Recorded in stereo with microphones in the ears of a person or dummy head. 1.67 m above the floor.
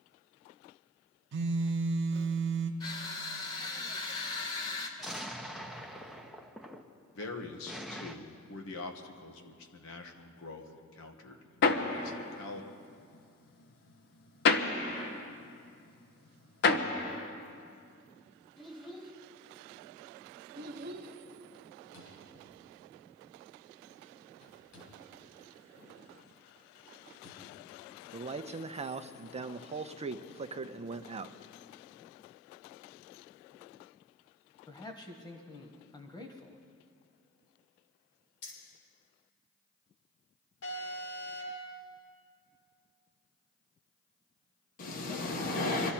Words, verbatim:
Various, too, were the obstacles which the national growth encountered as the calendar. The lights in the house and down the whole street flickered and went out. Perhaps you think me ungrateful.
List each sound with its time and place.
1.3 s a phone buzzing: 65° right (ahead or behind), 0.7 m
2.8 s crushing: 25° left (ahead or behind), 1.6 m
5.0 s an explosion: centre (ahead or behind), 0.8 m
7.2 s a man speaking: 80° left, 1.6 m
11.6 s hammering: 60° left (ahead or behind), 1.0 m
18.6 s a child speaking: centre (ahead or behind), 3 m
20.6 s a child speaking: 50° right (ahead or behind), 1.0 m
21.9 s a cupboard door: 55° left (ahead or behind), 4 m
28.1 s a man speaking: 30° right (ahead or behind), 0.5 m
34.7 s a man speaking: 20° left (ahead or behind), 1.5 m
38.4 s keys jangling: 70° left (ahead or behind), 4 m
40.6 s an alarm: 80° left, 5 m
44.8 s breathing: 50° left (ahead or behind), 1.8 m